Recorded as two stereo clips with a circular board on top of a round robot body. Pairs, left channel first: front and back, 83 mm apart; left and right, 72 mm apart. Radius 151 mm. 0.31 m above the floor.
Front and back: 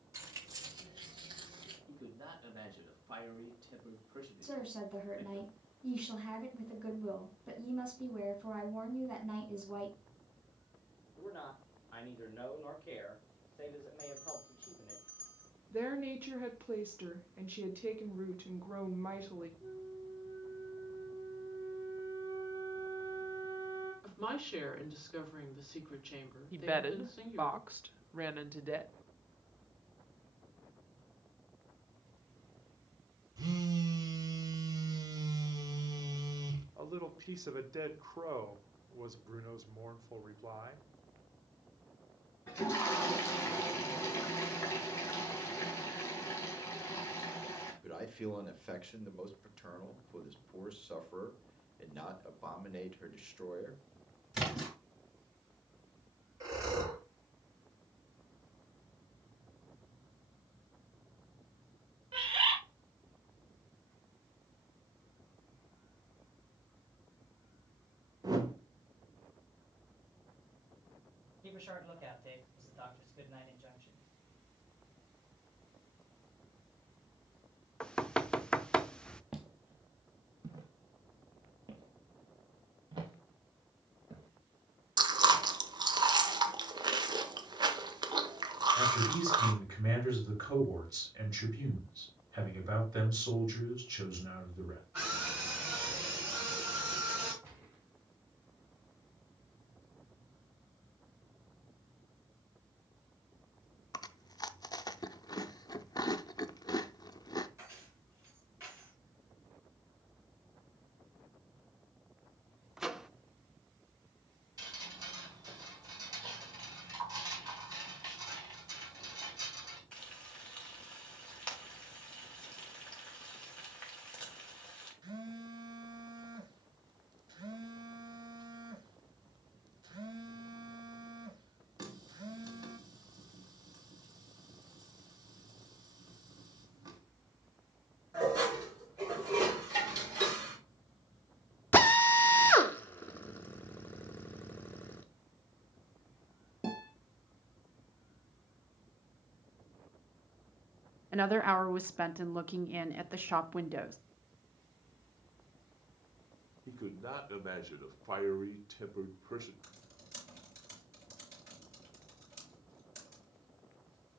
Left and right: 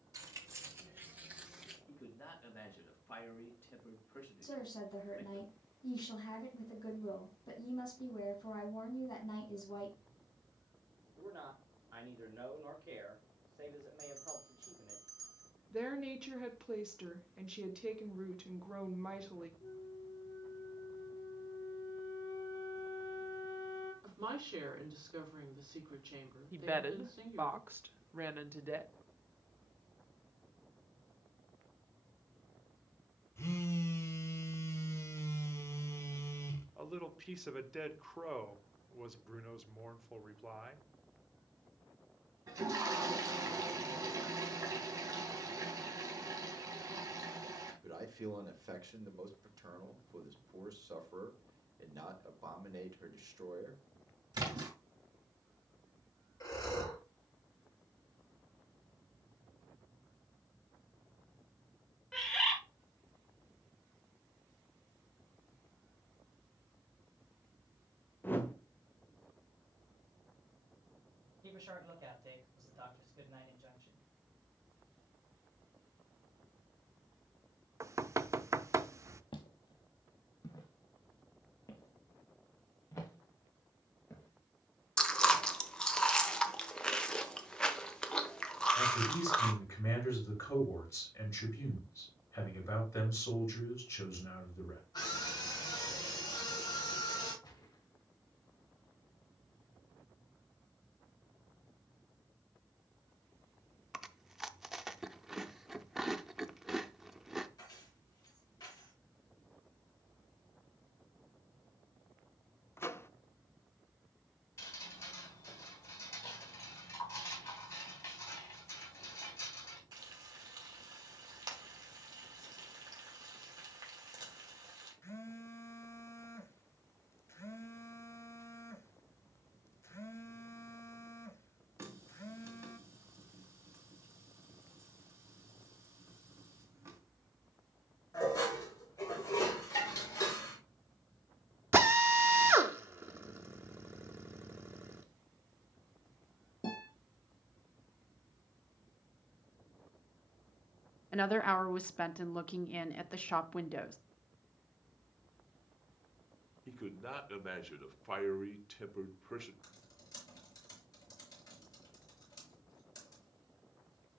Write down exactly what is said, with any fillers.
He could not imagine a fiery tempered person. Sir, said the hurt knight, ye shall have it with a good will, but ye must beware, for I warn you that knight is wight. Or not, I neither know nor care, save as it may have helped to cheapen it. There nature had placed her, and she had taken root and grown mightily. Of my share in discovering the secret chamber, he betted, boxed, ran into debt. A little piece of a dead crow, was Bruno's mournful reply. But I feel an affection the most paternal for this poor sufferer, and not abominate her destroyer. Keep a sharp lookout, Dick, was the doctor's good-night injunction. After these came the commanders of the cohorts and tribunes, having about them soldiers chosen out of the rest. Another hour was spent in looking in at the shop windows. He could not imagine a fiery tempered person.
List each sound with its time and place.
0.1 s keys jangling: 125° right, 2.5 m; by 1.8 s straight behind, 2 m
1.9 s a man speaking: 150° left, 3.5 m
4.4 s a woman speaking: 105° left, 3 m
11.2 s a man speaking: 70° right, 1.7 m
14.0 s a bell: 115° right, 3 m
15.7 s a woman speaking: 160° right, 1.5 m
19.6 s a flute: 120° left, 2.0 m
24.0 s a woman speaking: 95° right, 4.5 m
26.5 s a woman speaking: 125° right, 1.0 m
33.4 s a phone buzzing: 140° left, 1.4 m
36.8 s a man speaking: 175° right, 1.4 m
42.5 s a toilet flushing: 60° right, 3.5 m
47.8 s a man speaking: 100° right, 2 m
54.3 s a splash: 95° right, 4 m
56.4 s breathing: 130° left, 6 m
62.1 s a bird: 175° left, 2.5 m
68.2 s a whoosh: 150° left, 1.5 m
71.4 s a man speaking: 120° right, 3 m
77.8 s knocking: 75° right, 0.7 m
79.3 s footsteps: 95° left, 0.6 m; by 85.5 s 150° left, 3.5 m
85.0 s chewing: 170° left, 1.3 m
88.8 s a man speaking: 140° left, 5 m
94.9 s a scream: 115° left, 4.5 m
97.4 s a gunshot: 120° left, 4.5 m
103.9 s chewing: 5° right, 0.8 m
107.6 s keys jangling: 120° left, 5 m
112.8 s a microwave: 100° left, 0.7 m
114.6 s dripping: 140° left, 5 m
119.9 s frying: 75° right, 3.5 m
125.0 s a phone buzzing: 145° left, 0.7 m
131.8 s a running tap: 140° right, 2.5 m
138.1 s dishes clattering: 135° left, 5.5 m
141.7 s a drill: 55° right, 1.2 m
146.6 s a guitar: 100° left, 3.5 m
151.1 s a woman speaking: 145° left, 0.9 m
156.7 s a man speaking: 175° right, 1.5 m
159.6 s typing on a keyboard: 125° left, 6 m